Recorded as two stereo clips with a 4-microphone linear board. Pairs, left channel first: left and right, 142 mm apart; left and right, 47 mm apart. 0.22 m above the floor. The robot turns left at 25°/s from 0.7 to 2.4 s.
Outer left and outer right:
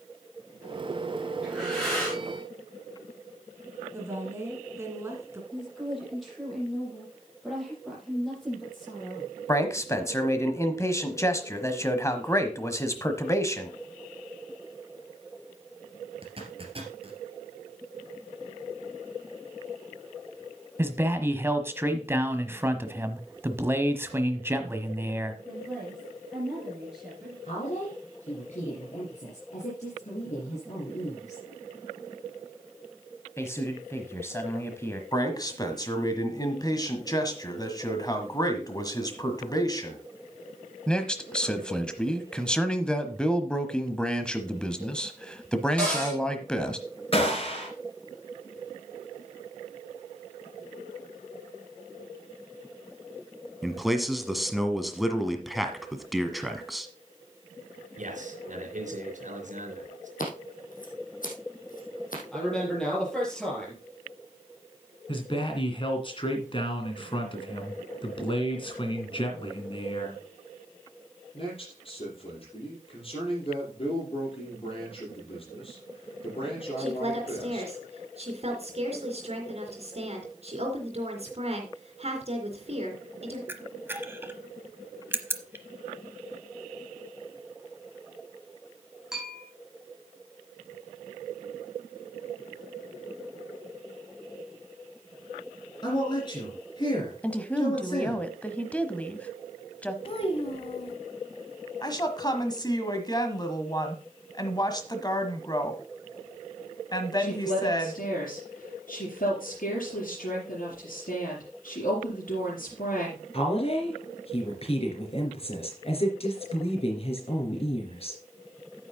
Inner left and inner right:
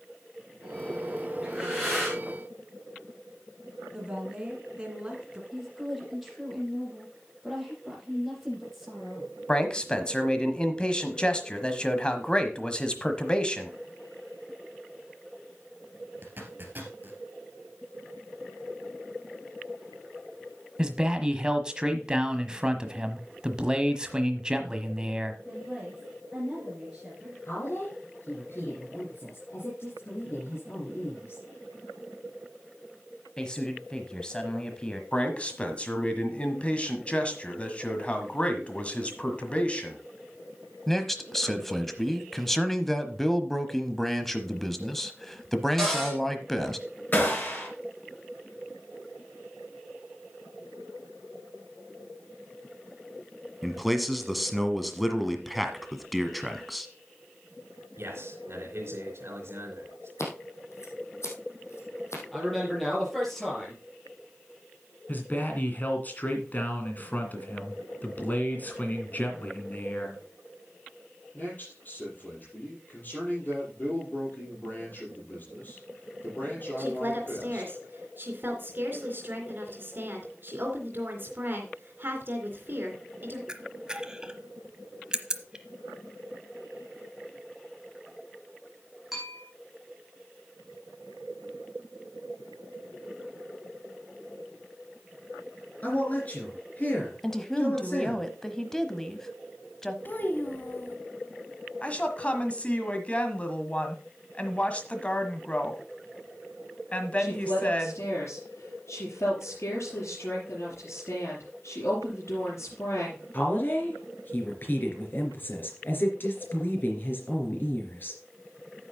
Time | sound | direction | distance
1.4 | breathing | 10° right (ahead or behind) | 5.5 m
3.9 | a woman speaking | 20° right (ahead or behind) | 2.5 m
5.5 | a woman speaking | centre (ahead or behind) | 6 m
9.5 | a man speaking | 20° left (ahead or behind) | 1.2 m
16.2 | a zipper | 40° right (ahead or behind) | 2 m
20.8 | a man speaking | 15° right (ahead or behind) | 1.2 m
25.4 | a woman speaking | 5° right (ahead or behind) | 4 m
27.4 | a woman speaking | 55° left (ahead or behind) | 3.5 m
33.4 | a man speaking | 20° left (ahead or behind) | 1.0 m
35.1 | a man speaking | 25° left (ahead or behind) | 1.7 m
40.9 | a man speaking | 5° left (ahead or behind) | 1.0 m
45.8 | a cupboard door | 10° left (ahead or behind) | 5.5 m
47.1 | a gunshot | 40° left (ahead or behind) | 4 m
53.6 | a man speaking | centre (ahead or behind) | 1.5 m
58.0 | a man speaking | 60° right (ahead or behind) | 3 m
60.2 | scissors | 70° left (ahead or behind) | 3 m
62.3 | a man speaking | 5° left (ahead or behind) | 5 m
65.1 | a man speaking | 35° left (ahead or behind) | 2.5 m
71.3 | a man speaking | 40° left (ahead or behind) | 6 m
76.8 | a woman speaking | 45° right (ahead or behind) | 2.5 m
83.5 | a camera shutter | 15° right (ahead or behind) | 0.9 m
89.1 | a bell | 5° right (ahead or behind) | 3.5 m
95.8 | a man speaking | 30° left (ahead or behind) | 3.5 m
97.2 | a woman speaking | 10° left (ahead or behind) | 1.0 m
100.0 | a child speaking | 40° left (ahead or behind) | 1.4 m
101.8 | a woman speaking | 30° left (ahead or behind) | 1.4 m
107.2 | a woman speaking | 75° left (ahead or behind) | 5 m
113.3 | a woman speaking | 45° left (ahead or behind) | 3 m